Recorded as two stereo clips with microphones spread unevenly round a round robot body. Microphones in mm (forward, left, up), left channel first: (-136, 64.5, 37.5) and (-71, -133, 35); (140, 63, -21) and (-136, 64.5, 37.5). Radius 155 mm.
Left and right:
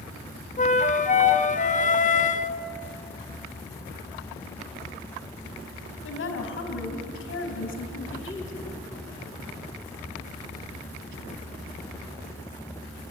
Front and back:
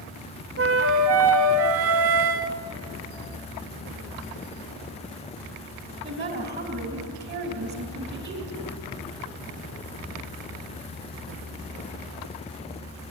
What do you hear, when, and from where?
0.6 s a flute: 150° left, 1.1 m
6.0 s a woman speaking: 125° left, 3.5 m